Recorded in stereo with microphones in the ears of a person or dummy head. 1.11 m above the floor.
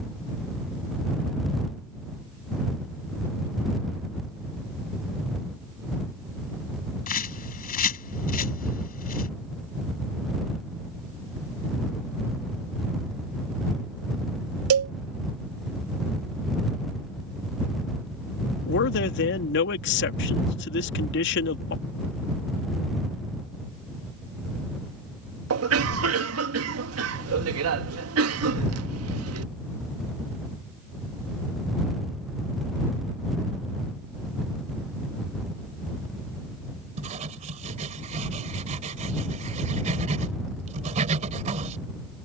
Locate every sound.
7.1 s a bird: 50° left (ahead or behind)
14.7 s a cowbell: 70° right (ahead or behind)
18.7 s a man speaking: 65° left (ahead or behind)
25.5 s a cough: 75° right (ahead or behind)
37.0 s writing: 35° right (ahead or behind)